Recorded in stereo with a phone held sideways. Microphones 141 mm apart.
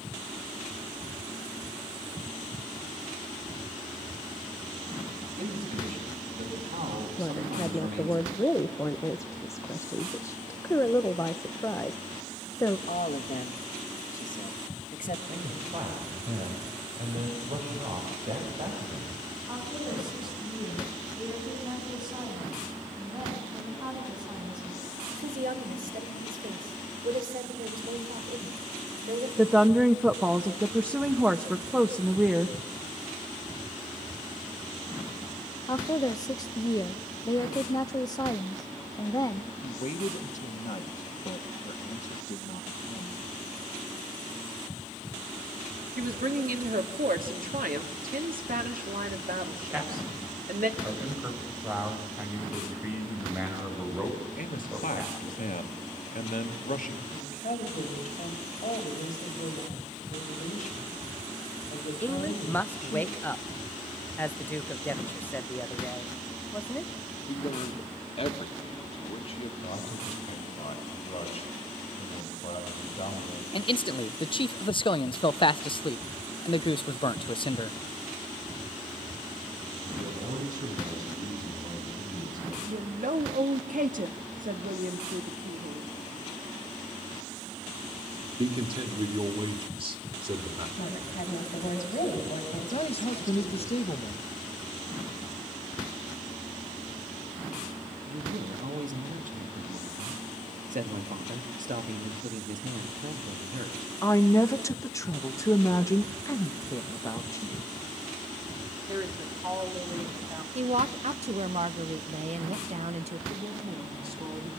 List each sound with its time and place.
5.4 s a man speaking: 85° right, 8.5 m
7.2 s a woman speaking: 20° left (ahead or behind), 0.7 m
12.9 s a man speaking: 70° left (ahead or behind), 1.9 m
15.3 s a man speaking: 55° right (ahead or behind), 6.5 m
19.5 s a woman speaking: 35° right (ahead or behind), 10 m
25.1 s a woman speaking: 90° right, 3.5 m
29.4 s a woman speaking: 10° right (ahead or behind), 0.9 m
35.7 s a woman speaking: 30° left (ahead or behind), 0.6 m
39.6 s a man speaking: 60° left (ahead or behind), 1.3 m
46.0 s a woman speaking: 80° right, 2 m
49.7 s a man speaking: 15° right (ahead or behind), 7.5 m
54.4 s a man speaking: 75° left (ahead or behind), 1.9 m
57.1 s a woman speaking: 70° left (ahead or behind), 3 m
62.0 s a man speaking: 15° left (ahead or behind), 0.9 m
67.3 s a man speaking: 45° left (ahead or behind), 1.7 m
69.6 s a man speaking: 45° left (ahead or behind), 6.5 m
73.5 s a man speaking: 40° left (ahead or behind), 0.5 m
79.8 s a man speaking: 70° right (ahead or behind), 8.5 m
82.6 s a woman speaking: 70° right (ahead or behind), 1.7 m
88.4 s a man speaking: 40° right (ahead or behind), 2 m
90.8 s a woman speaking: 65° left (ahead or behind), 8.5 m
92.7 s a man speaking: 45° left (ahead or behind), 1.4 m
98.1 s a man speaking: 70° right (ahead or behind), 1.7 m
104.0 s a woman speaking: 20° left (ahead or behind), 1.1 m
108.9 s a woman speaking: 25° right (ahead or behind), 2.5 m
110.5 s a woman speaking: 50° right (ahead or behind), 0.7 m
113.3 s a woman speaking: 40° right (ahead or behind), 3 m